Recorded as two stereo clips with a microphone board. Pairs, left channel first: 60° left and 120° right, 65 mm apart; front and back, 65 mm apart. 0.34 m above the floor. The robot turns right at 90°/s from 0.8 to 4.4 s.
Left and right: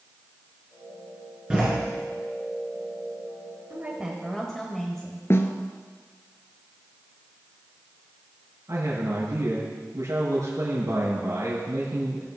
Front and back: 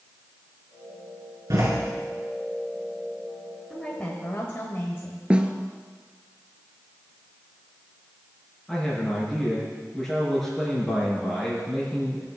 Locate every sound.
1.5 s a door slam: 165° left, 4 m; by 1.7 s straight behind, 4 m
3.7 s a woman speaking: 85° right, 1.3 m; by 5.2 s 20° right, 1.3 m
5.3 s a snare drum: 110° left, 0.8 m
8.7 s a man speaking: 85° right, 5 m